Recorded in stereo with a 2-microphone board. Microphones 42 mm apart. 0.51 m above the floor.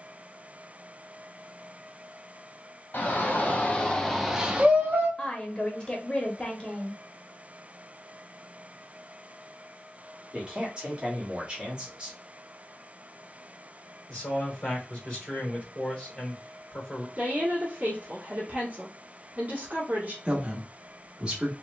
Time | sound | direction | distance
2.9 | a shout | 50° left (ahead or behind) | 1.4 m
5.2 | a woman speaking | 15° left (ahead or behind) | 0.8 m
10.3 | a man speaking | 25° right (ahead or behind) | 1.2 m
14.1 | a man speaking | 20° left (ahead or behind) | 1.8 m
17.2 | a woman speaking | 40° right (ahead or behind) | 1.3 m
20.2 | a woman speaking | 25° right (ahead or behind) | 1.0 m